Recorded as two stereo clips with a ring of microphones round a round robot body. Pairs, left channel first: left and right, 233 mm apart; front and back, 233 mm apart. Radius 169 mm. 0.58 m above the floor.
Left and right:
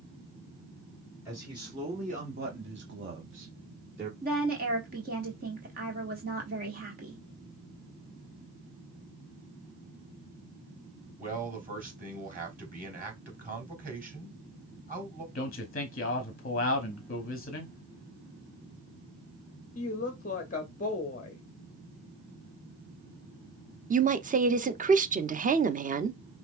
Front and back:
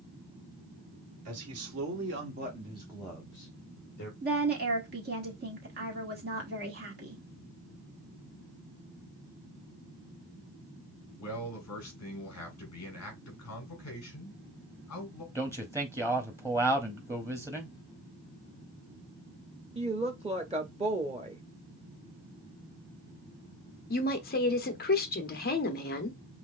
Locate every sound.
1.2 s a man speaking: 170° right, 2 m; by 4.1 s 50° right, 1.9 m
4.2 s a woman speaking: 135° right, 1.6 m
11.2 s a man speaking: 35° right, 3.5 m
15.3 s a man speaking: 105° left, 1.0 m
19.8 s a woman speaking: 125° left, 0.9 m
23.9 s a woman speaking: 40° right, 0.8 m